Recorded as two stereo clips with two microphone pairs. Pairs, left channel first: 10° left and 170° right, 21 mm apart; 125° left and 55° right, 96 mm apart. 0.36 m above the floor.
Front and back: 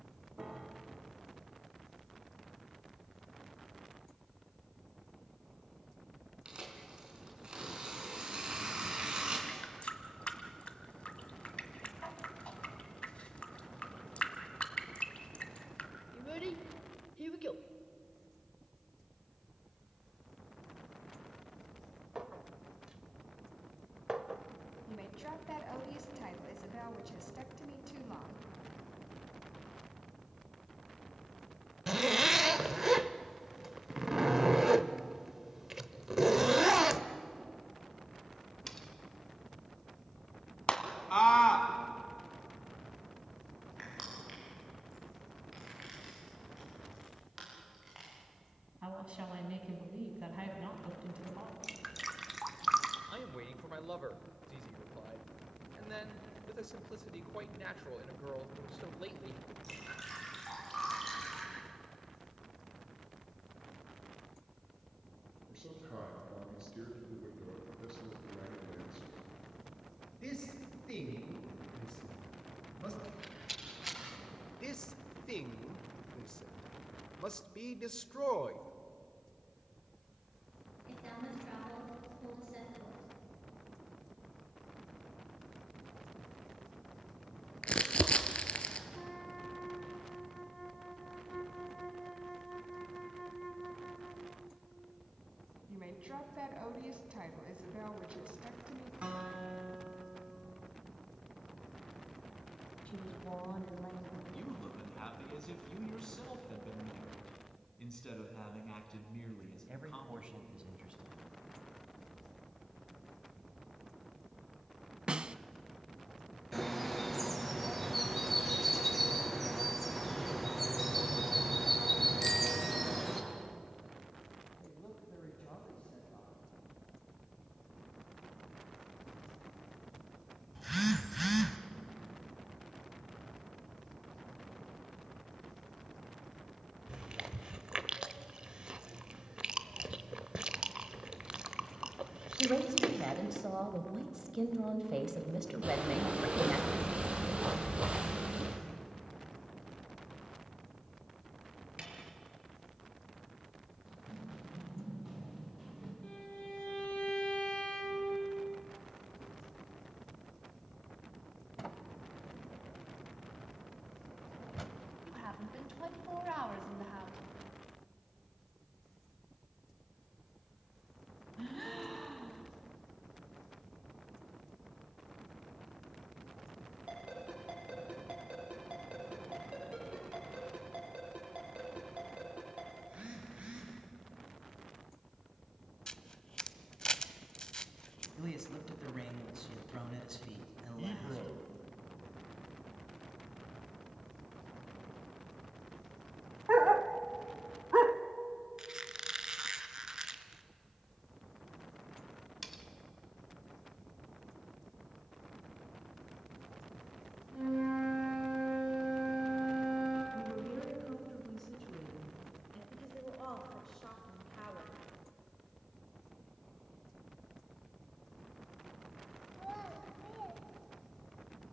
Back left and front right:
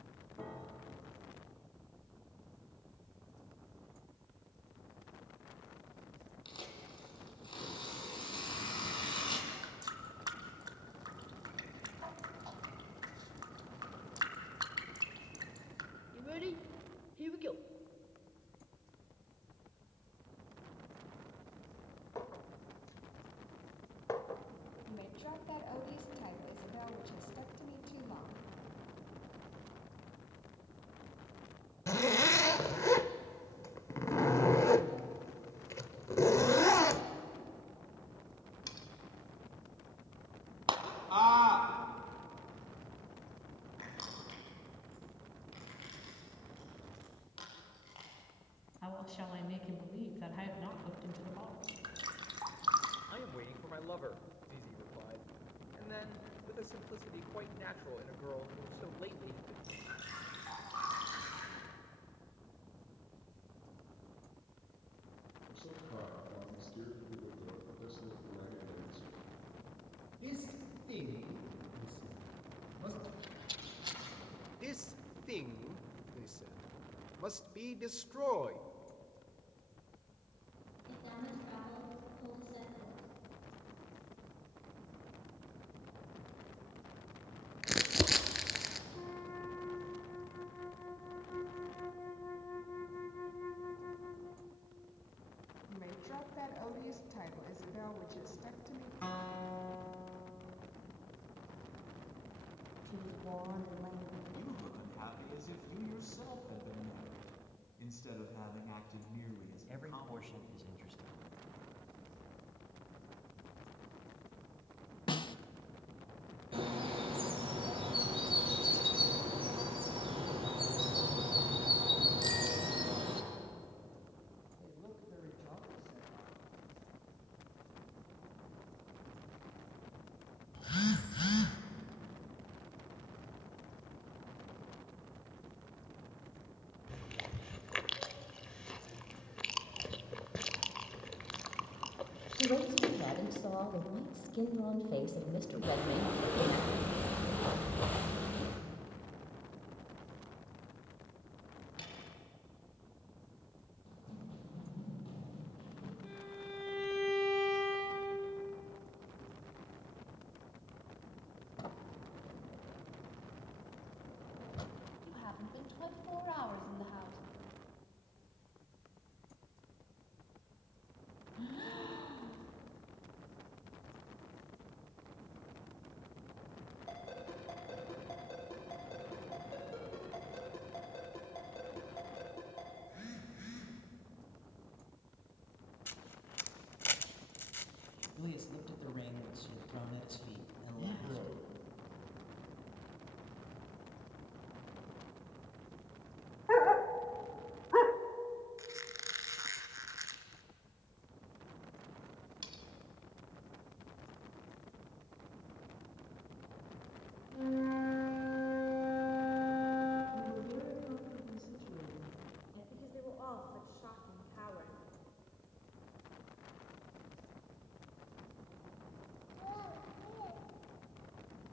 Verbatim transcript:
You ready? Here we go. You may drop that odious title, Isabel, which has stuck to me too long. Ah! How else shall I make him believe that I have not looked into the ball? I am waiting for my lover, Zizi replied. And then, with a simplicity quite natural in a girl who so lately had been... For some time, Bonnie stared through the window at the desolate Dragon Lake circle. This thing, they said, must... This thing, they said, must be destroyed. If thou must travel, hold a set foot. You may drop that odious title, Isabel, which has stuck to me. She was wan and languid. You look unhappy, as if you yourself had been married, instead of having acted merely as an Every portion is interesting. They look very jolly, said Bonnie. She raised her head and saw the white skin-drawn face of Mister Redmain grinning at her. You haven't been twenty-four hours in the house. Ilias looked at the ring which she had thrown at his feet and laughed. Ebro. We were very comfortably situated. And because they were all such shocking cowards.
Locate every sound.
0.4 s a piano: 170° right, 6.5 m
6.5 s tearing paper: 155° left, 4.5 m
9.5 s a running tap: 15° right, 1.4 m
16.1 s a child speaking: 10° left, 1.0 m
22.1 s a clink: 160° left, 0.9 m
24.9 s a woman speaking: 115° left, 2 m
31.9 s a zipper: 140° left, 0.8 m
38.7 s cutlery clinking: 80° left, 1.4 m
40.7 s a scream: 30° right, 2.5 m
43.8 s crushing: 110° left, 9 m
48.8 s a woman speaking: 150° right, 3.5 m
51.6 s dripping: 85° right, 1.4 m
53.1 s a man speaking: 150° left, 1.0 m
59.6 s dripping: 90° left, 7.5 m
65.5 s a man speaking: 130° left, 6 m
70.2 s a man speaking: 50° right, 4.5 m
73.0 s a rattle: 90° right, 5.5 m
74.6 s a man speaking: 20° left, 0.9 m
80.8 s a woman speaking: 155° left, 7.5 m
87.6 s crumpling: 35° left, 1.4 m
88.9 s a flute: 90° left, 1.3 m
95.7 s a woman speaking: straight behind, 2.5 m
99.0 s a guitar: 165° right, 4 m
102.8 s a woman speaking: straight ahead, 3 m
104.3 s a man speaking: 70° left, 3 m
109.7 s a man speaking: 145° right, 2.5 m
115.1 s a snare drum: 155° left, 0.5 m
116.5 s a bird: 75° right, 4 m
122.2 s a bicycle bell: 90° left, 3.5 m
124.6 s a man speaking: 35° left, 3 m
130.6 s a phone buzzing: 100° left, 1.0 m
136.9 s chewing: 160° right, 0.8 m
142.4 s a woman speaking: 135° left, 1.8 m
145.6 s breathing: 165° right, 2.5 m
151.8 s a snare drum: 155° left, 4.5 m
153.9 s running footsteps: 125° left, 7 m; by 155.9 s 100° left, 7 m
156.0 s a violin: 35° left, 7 m
161.6 s a sliding door: 100° left, 1.3 m
165.1 s a woman speaking: 145° left, 2 m
171.4 s a gasp: 95° left, 2.5 m
176.9 s a ringtone: straight behind, 8 m
182.8 s a phone buzzing: 170° right, 4.5 m
185.9 s a camera shutter: 60° left, 0.7 m
188.2 s a man speaking: 130° left, 2 m
190.8 s a man speaking: 85° right, 2 m
196.5 s a dog barking: 160° right, 0.9 m
198.6 s a squeak: 110° right, 1.2 m
202.4 s cutlery clinking: 80° right, 1.5 m
207.3 s a flute: 170° left, 8 m
210.1 s a woman speaking: 85° left, 4.5 m
212.7 s a woman speaking: 80° left, 1.7 m
219.3 s a child speaking: 105° left, 1.3 m